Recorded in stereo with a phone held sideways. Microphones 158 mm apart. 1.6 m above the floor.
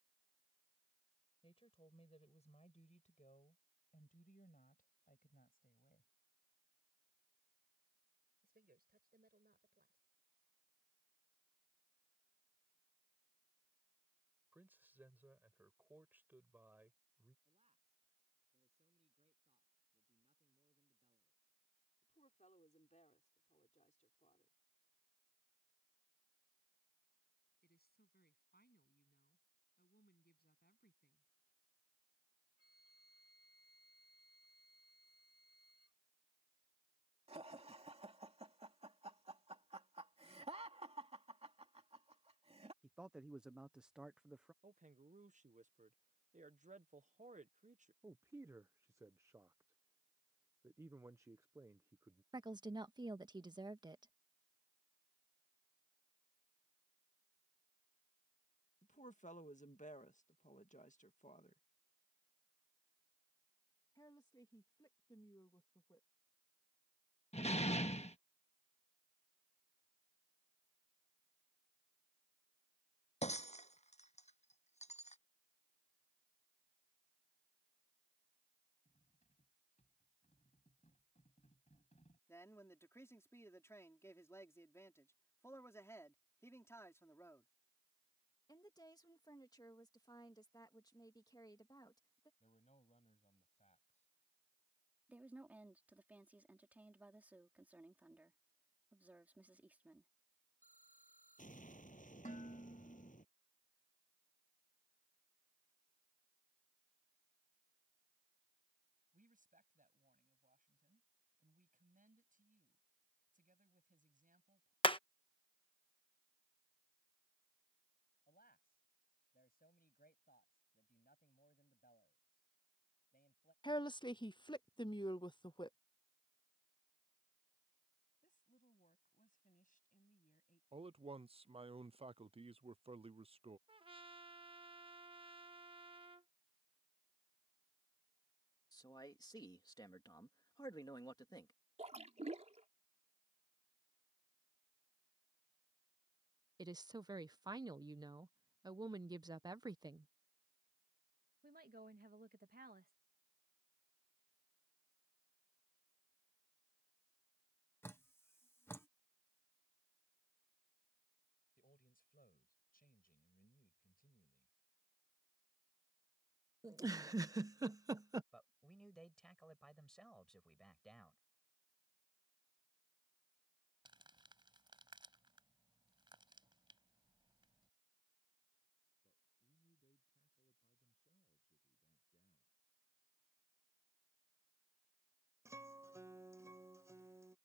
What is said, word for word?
Nature told me that it was my duty to go, and duty or not, I could not stay away. His fingers touched a metal knob at once. Princess Zenza and her court stood by. Re- Alas, there were so many great thoughts that do nothing more than to bellow. The poor fellow was embarrassed, apologized her father. It is so very final, you know. A woman gives up everything. He thought that he was about to start for the front. Oh, kangaroo, she whispered. They are dreadful, horrid creatures. Oh, Peter, she said, shocked. But even when she explained, he couldn't. Freckles did not feel that he deserved it. The poor fellow was embarrassed, apologized her father. Carelessly, he flicked the mule with the whip. Then, when the decreasing speed of the train gave his legs the advantage, Fuller was ahead, heaving ties from the road. In the days when furniture was defined as that which may be carried about, the there were no runners on the facts. There was no end to the fancies entertained by the Sioux concerning thunder, observes Missus Eastman. We respect that warning of Washington, and we commend it to you, together with his example. Alas, there are so many great thoughts that do nothing more than to bellows. They inflict. Carelessly, he flicked the mule with the whip. This little work was finished in the year eight. All at once, my own faculties were fully restored. So I see, stammered Tom, hardly knowing what to think. It is so very final, you know. A woman gives up everything. We might go and have a look at the palace. The audience flows, changing and renewed continually. But we knew they'd tackle it by themselves if we backed down. But we knew they'd tackle it by themselves if we backed down.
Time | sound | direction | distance
1.4 | a woman speaking | 35° left (ahead or behind) | ?
8.4 | a woman speaking | 70° right (ahead or behind) | ?
14.5 | a man speaking | 10° right (ahead or behind) | ?
17.4 | a man speaking | 40° right (ahead or behind) | ?
22.0 | a woman speaking | 50° left (ahead or behind) | ?
27.6 | a woman speaking | 85° left | ?
32.6 | a flute | 35° right (ahead or behind) | ?
37.3 | laughter | 40° right (ahead or behind) | ?
42.8 | a man speaking | 5° right (ahead or behind) | ?
44.6 | a man speaking | 50° right (ahead or behind) | ?
48.0 | a man speaking | 20° right (ahead or behind) | ?
52.3 | a woman speaking | 25° right (ahead or behind) | ?
58.8 | a woman speaking | 50° left (ahead or behind) | ?
64.0 | a woman speaking | 25° left (ahead or behind) | ?
67.3 | a door slam | 45° left (ahead or behind) | ?
73.2 | breaking glass | 45° left (ahead or behind) | ?
78.8 | cutlery clinking | 45° left (ahead or behind) | ?
82.3 | a man speaking | 15° left (ahead or behind) | ?
88.5 | a woman speaking | 25° left (ahead or behind) | ?
92.4 | a man speaking | 45° left (ahead or behind) | ?
95.1 | a woman speaking | 10° right (ahead or behind) | ?
100.6 | an explosion | 55° left (ahead or behind) | ?
102.2 | dishes clattering | 50° left (ahead or behind) | ?
109.1 | a man speaking | 55° right (ahead or behind) | ?
114.8 | hammering | 35° left (ahead or behind) | ?
118.3 | a man speaking | 70° left (ahead or behind) | ?
123.6 | a woman speaking | 30° left (ahead or behind) | ?
128.2 | a woman speaking | 55° left (ahead or behind) | ?
130.7 | a man speaking | 35° right (ahead or behind) | ?
133.7 | a trumpet | 35° right (ahead or behind) | ?
138.7 | a man speaking | 25° left (ahead or behind) | ?
141.8 | a splash | 45° right (ahead or behind) | ?
146.6 | a woman speaking | 25° right (ahead or behind) | ?
151.4 | a woman speaking | 70° right (ahead or behind) | ?
157.8 | dripping | 15° left (ahead or behind) | ?
161.6 | a man speaking | 65° left (ahead or behind) | ?
166.6 | a giggle | 20° right (ahead or behind) | ?
168.3 | a man speaking | 5° left (ahead or behind) | ?
173.8 | crumpling | 30° right (ahead or behind) | ?
179.0 | a man speaking | 50° left (ahead or behind) | ?
185.4 | a guitar | 15° right (ahead or behind) | ?